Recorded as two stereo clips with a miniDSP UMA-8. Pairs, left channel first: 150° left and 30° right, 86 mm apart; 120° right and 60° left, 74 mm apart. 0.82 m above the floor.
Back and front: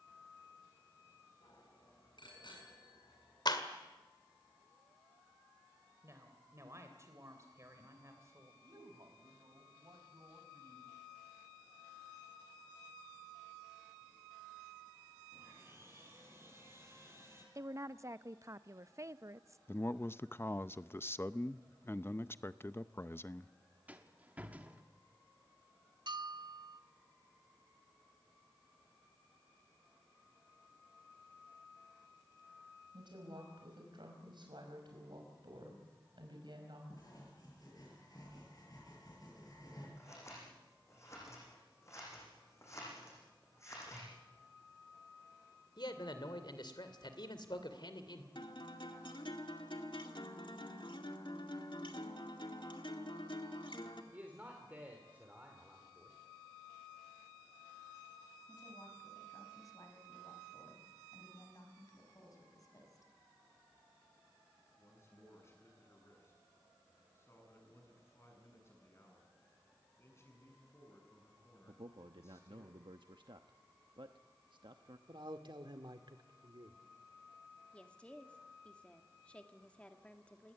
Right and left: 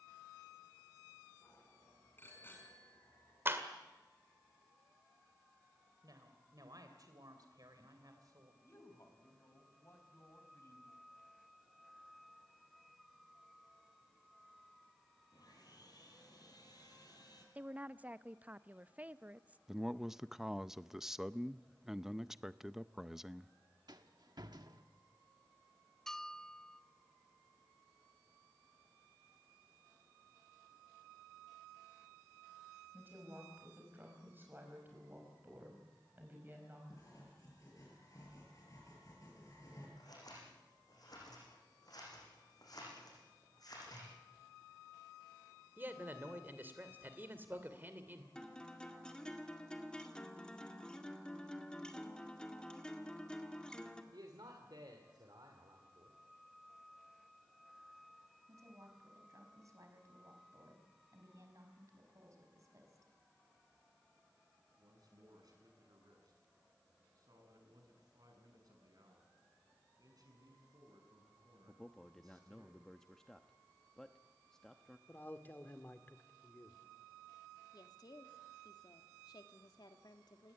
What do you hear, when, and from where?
1.4 s a bicycle bell: 175° left, 5.5 m
3.5 s a clap: 120° left, 2 m
6.0 s a woman speaking: 25° left, 3 m
8.6 s a man speaking: 70° right, 4 m
15.3 s sawing: 90° right, 5 m
17.6 s a woman speaking: straight ahead, 0.6 m
19.7 s a man speaking: 140° left, 0.5 m
23.9 s a rattle: 40° left, 1.5 m
26.1 s a bell: 40° right, 0.9 m
32.9 s a woman speaking: 5° right, 5.5 m
36.9 s writing: 165° right, 9 m
40.0 s scissors: 155° right, 9 m
45.8 s a man speaking: 120° left, 2.5 m
48.4 s a guitar: 160° left, 2 m
54.1 s a man speaking: 40° left, 3 m
58.5 s a woman speaking: 105° left, 4.5 m
64.8 s a man speaking: 90° left, 7 m
71.7 s a man speaking: 40° right, 0.8 m
75.1 s a man speaking: 55° right, 1.8 m
77.7 s a woman speaking: 135° right, 1.8 m